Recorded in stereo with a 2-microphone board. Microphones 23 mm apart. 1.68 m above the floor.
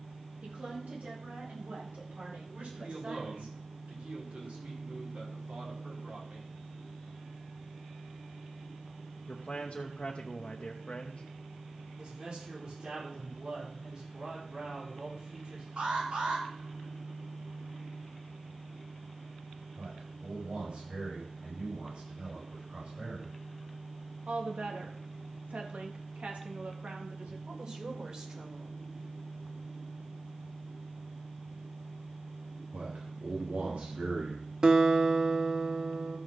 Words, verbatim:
He clung to Deborah and wept at parting. Wish to be alone, to yield to the sweet mood that the thought of her brought me. Your plans are impractical, my dear friend. His vesture was dabbled in blood, and his broad brow with all the features. But old wants vary, and new wants develop with prosperity. All the better, said Link, casting a look round the desert. What was your worst trouble? But old wants vary.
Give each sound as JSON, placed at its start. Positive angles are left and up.
{"t": 0.4, "sound": "a woman speaking", "side_deg": -80, "distance_m": 7.5}
{"t": 2.5, "sound": "a man speaking", "side_deg": -85, "distance_m": 5.0}
{"t": 9.3, "sound": "a man speaking", "side_deg": 55, "distance_m": 0.9}
{"t": 12.0, "sound": "a man speaking", "side_deg": -60, "distance_m": 5.0}
{"t": 15.8, "sound": "an alarm", "side_deg": -65, "distance_m": 7.0}
{"t": 19.8, "sound": "a man speaking", "side_deg": -60, "distance_m": 7.5}
{"t": 24.3, "sound": "a woman speaking", "side_deg": -65, "distance_m": 2.5}
{"t": 27.5, "sound": "a woman speaking", "side_deg": -40, "distance_m": 2.5}
{"t": 32.7, "sound": "a man speaking", "side_deg": -70, "distance_m": 3.0}
{"t": 34.6, "sound": "a guitar", "side_deg": -35, "distance_m": 1.5}